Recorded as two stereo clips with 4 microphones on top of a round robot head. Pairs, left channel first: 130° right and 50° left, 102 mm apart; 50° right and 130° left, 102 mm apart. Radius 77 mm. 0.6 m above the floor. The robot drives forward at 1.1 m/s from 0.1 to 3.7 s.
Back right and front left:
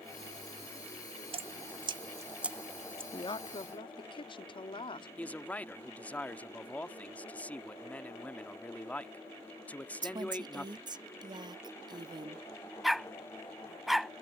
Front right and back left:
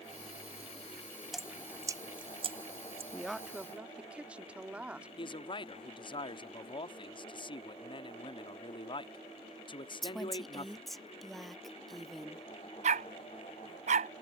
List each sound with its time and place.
1.3 s dripping: 40° left; by 3.0 s 150° left
3.1 s a woman speaking: 130° right; by 5.1 s 155° right
5.2 s a man speaking: 55° right
10.0 s a woman speaking: 40° left
12.8 s a dog barking: 140° left